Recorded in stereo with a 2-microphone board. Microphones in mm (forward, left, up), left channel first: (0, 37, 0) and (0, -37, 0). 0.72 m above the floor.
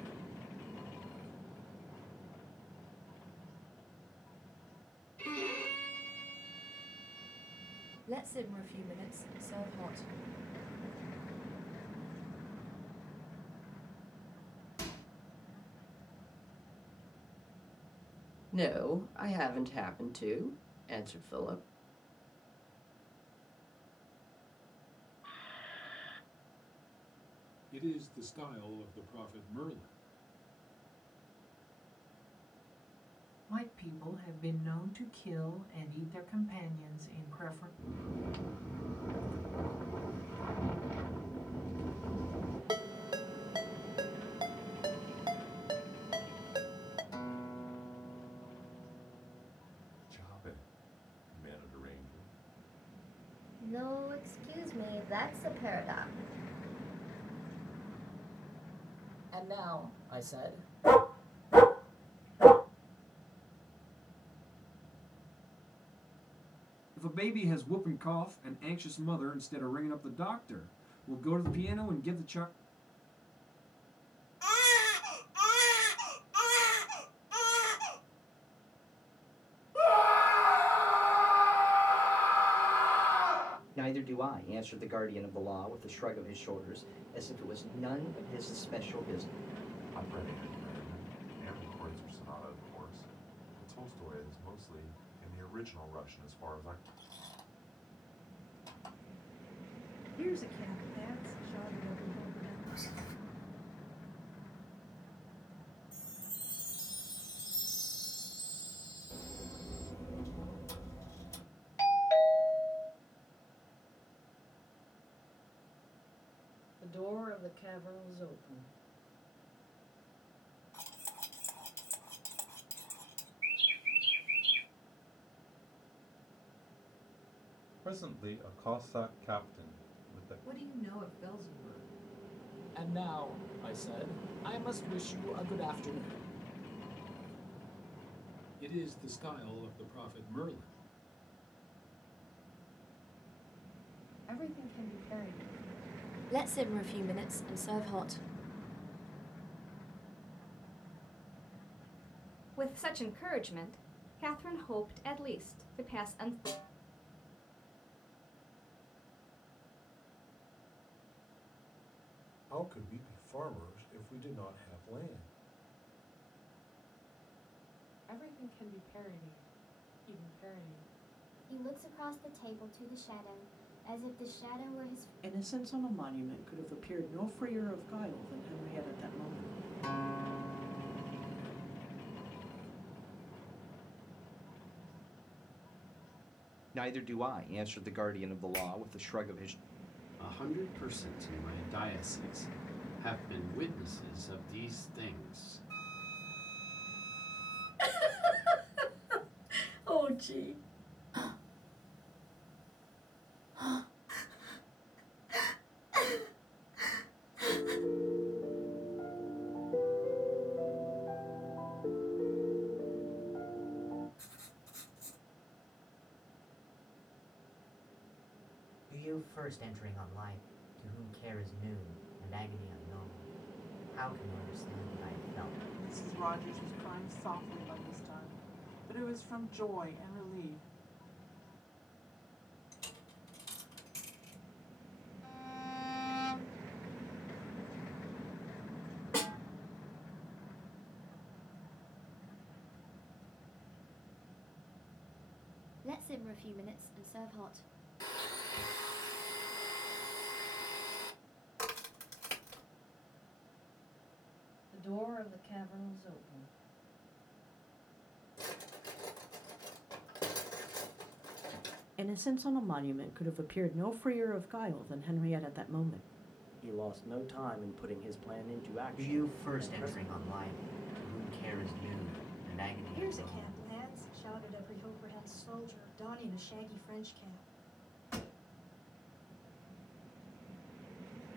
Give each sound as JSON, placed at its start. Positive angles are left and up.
{"t": 5.2, "sound": "a violin", "side_deg": 25, "distance_m": 3.0}
{"t": 8.1, "sound": "a woman speaking", "side_deg": -20, "distance_m": 0.9}
{"t": 14.8, "sound": "a microwave", "side_deg": 45, "distance_m": 1.1}
{"t": 18.5, "sound": "a woman speaking", "side_deg": 0, "distance_m": 0.9}
{"t": 25.2, "sound": "a squeak", "side_deg": 10, "distance_m": 1.0}
{"t": 27.7, "sound": "a man speaking", "side_deg": 10, "distance_m": 1.5}
{"t": 33.5, "sound": "a woman speaking", "side_deg": 30, "distance_m": 2.5}
{"t": 37.8, "sound": "snoring", "side_deg": 30, "distance_m": 1.3}
{"t": 42.7, "sound": "a ringtone", "side_deg": -80, "distance_m": 0.5}
{"t": 47.1, "sound": "a guitar", "side_deg": 65, "distance_m": 0.9}
{"t": 50.1, "sound": "a man speaking", "side_deg": 50, "distance_m": 2.5}
{"t": 53.6, "sound": "a woman speaking", "side_deg": -35, "distance_m": 1.0}
{"t": 59.3, "sound": "a man speaking", "side_deg": -50, "distance_m": 0.8}
{"t": 60.8, "sound": "a dog barking", "side_deg": 35, "distance_m": 2.5}
{"t": 67.0, "sound": "a man speaking", "side_deg": 20, "distance_m": 1.4}
{"t": 71.5, "sound": "a cupboard door", "side_deg": 55, "distance_m": 1.2}
{"t": 74.4, "sound": "a baby crying", "side_deg": 50, "distance_m": 1.9}
{"t": 79.8, "sound": "a scream", "side_deg": 25, "distance_m": 1.2}
{"t": 83.8, "sound": "a man speaking", "side_deg": 45, "distance_m": 1.9}
{"t": 89.9, "sound": "a man speaking", "side_deg": 55, "distance_m": 2.0}
{"t": 96.8, "sound": "a squeak", "side_deg": 55, "distance_m": 1.8}
{"t": 100.2, "sound": "a woman speaking", "side_deg": 15, "distance_m": 0.9}
{"t": 102.7, "sound": "whispering", "side_deg": 55, "distance_m": 2.5}
{"t": 105.9, "sound": "a chime", "side_deg": 75, "distance_m": 1.3}
{"t": 109.1, "sound": "a sliding door", "side_deg": 40, "distance_m": 1.0}
{"t": 111.8, "sound": "a doorbell", "side_deg": 50, "distance_m": 1.3}
{"t": 116.8, "sound": "a woman speaking", "side_deg": 45, "distance_m": 2.5}
{"t": 120.7, "sound": "cutlery clinking", "side_deg": 35, "distance_m": 0.7}
{"t": 123.4, "sound": "a bird", "side_deg": 45, "distance_m": 3.0}
{"t": 127.8, "sound": "a man speaking", "side_deg": -40, "distance_m": 0.7}
{"t": 130.4, "sound": "a woman speaking", "side_deg": 25, "distance_m": 2.5}
{"t": 132.8, "sound": "a man speaking", "side_deg": 5, "distance_m": 0.8}
{"t": 138.6, "sound": "a man speaking", "side_deg": 15, "distance_m": 1.3}
{"t": 144.3, "sound": "a woman speaking", "side_deg": 50, "distance_m": 1.0}
{"t": 146.3, "sound": "a woman speaking", "side_deg": 0, "distance_m": 0.7}
{"t": 152.6, "sound": "a woman speaking", "side_deg": 15, "distance_m": 0.9}
{"t": 156.4, "sound": "a snare drum", "side_deg": 75, "distance_m": 1.0}
{"t": 162.5, "sound": "a man speaking", "side_deg": 35, "distance_m": 1.1}
{"t": 168.1, "sound": "a woman speaking", "side_deg": 40, "distance_m": 2.0}
{"t": 171.5, "sound": "a woman speaking", "side_deg": 60, "distance_m": 2.0}
{"t": 175.2, "sound": "a woman speaking", "side_deg": 5, "distance_m": 1.3}
{"t": 179.8, "sound": "a guitar", "side_deg": 25, "distance_m": 2.0}
{"t": 186.7, "sound": "a man speaking", "side_deg": -10, "distance_m": 0.6}
{"t": 188.5, "sound": "a finger snap", "side_deg": 60, "distance_m": 2.0}
{"t": 190.2, "sound": "a man speaking", "side_deg": 45, "distance_m": 1.7}
{"t": 195.7, "sound": "a flute", "side_deg": 60, "distance_m": 1.7}
{"t": 197.8, "sound": "a giggle", "side_deg": 30, "distance_m": 2.5}
{"t": 201.1, "sound": "a gasp", "side_deg": -70, "distance_m": 0.7}
{"t": 204.1, "sound": "crying", "side_deg": 55, "distance_m": 3.0}
{"t": 207.5, "sound": "a piano", "side_deg": 30, "distance_m": 0.8}
{"t": 214.2, "sound": "writing", "side_deg": 50, "distance_m": 3.0}
{"t": 218.9, "sound": "a man speaking", "side_deg": 50, "distance_m": 3.0}
{"t": 225.8, "sound": "a woman speaking", "side_deg": 45, "distance_m": 1.6}
{"t": 232.7, "sound": "a dropped coin", "side_deg": 50, "distance_m": 3.0}
{"t": 235.2, "sound": "a violin", "side_deg": -5, "distance_m": 1.0}
{"t": 239.1, "sound": "a snare drum", "side_deg": 35, "distance_m": 1.7}
{"t": 245.8, "sound": "a woman speaking", "side_deg": -15, "distance_m": 0.6}
{"t": 248.0, "sound": "a blender", "side_deg": 75, "distance_m": 1.1}
{"t": 251.6, "sound": "a crack", "side_deg": 45, "distance_m": 2.5}
{"t": 254.7, "sound": "a woman speaking", "side_deg": 25, "distance_m": 3.0}
{"t": 258.4, "sound": "a drawer", "side_deg": 65, "distance_m": 1.3}
{"t": 262.0, "sound": "a woman speaking", "side_deg": -25, "distance_m": 0.5}
{"t": 266.6, "sound": "a man speaking", "side_deg": 0, "distance_m": 0.7}
{"t": 269.0, "sound": "a man speaking", "side_deg": 25, "distance_m": 2.5}
{"t": 272.9, "sound": "a woman speaking", "side_deg": 50, "distance_m": 2.5}
{"t": 278.1, "sound": "a pop", "side_deg": 40, "distance_m": 2.5}